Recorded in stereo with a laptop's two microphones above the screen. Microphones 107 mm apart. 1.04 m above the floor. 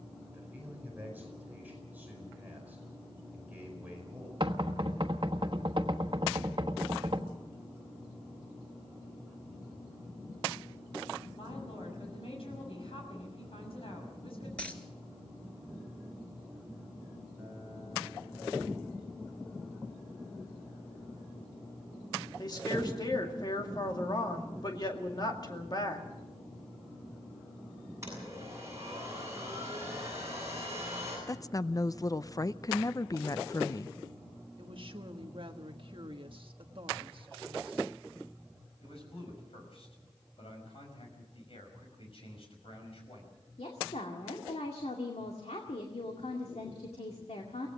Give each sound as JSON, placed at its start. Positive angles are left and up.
{"t": 0.3, "sound": "a man speaking", "side_deg": -15, "distance_m": 5.0}
{"t": 4.4, "sound": "knocking", "side_deg": -50, "distance_m": 1.3}
{"t": 11.3, "sound": "a woman speaking", "side_deg": 60, "distance_m": 6.5}
{"t": 14.6, "sound": "a dropped coin", "side_deg": 10, "distance_m": 2.5}
{"t": 17.4, "sound": "a guitar", "side_deg": -10, "distance_m": 4.5}
{"t": 22.4, "sound": "a woman speaking", "side_deg": 40, "distance_m": 2.0}
{"t": 28.0, "sound": "a blender", "side_deg": -30, "distance_m": 8.0}
{"t": 31.3, "sound": "a woman speaking", "side_deg": 35, "distance_m": 0.6}
{"t": 34.6, "sound": "a woman speaking", "side_deg": -55, "distance_m": 1.4}
{"t": 38.8, "sound": "a man speaking", "side_deg": 60, "distance_m": 5.5}
{"t": 43.6, "sound": "a woman speaking", "side_deg": 85, "distance_m": 2.0}